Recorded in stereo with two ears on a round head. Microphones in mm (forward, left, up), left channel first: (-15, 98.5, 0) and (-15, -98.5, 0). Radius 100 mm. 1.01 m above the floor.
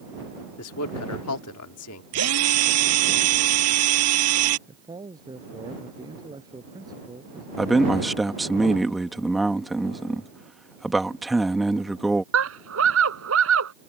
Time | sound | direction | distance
0.6 | a man speaking | 70° left (ahead or behind) | ?
2.1 | a drill | 75° right (ahead or behind) | ?
4.7 | a man speaking | 20° right (ahead or behind) | ?
7.6 | a man speaking | centre (ahead or behind) | ?
12.3 | a scream | 65° right (ahead or behind) | ?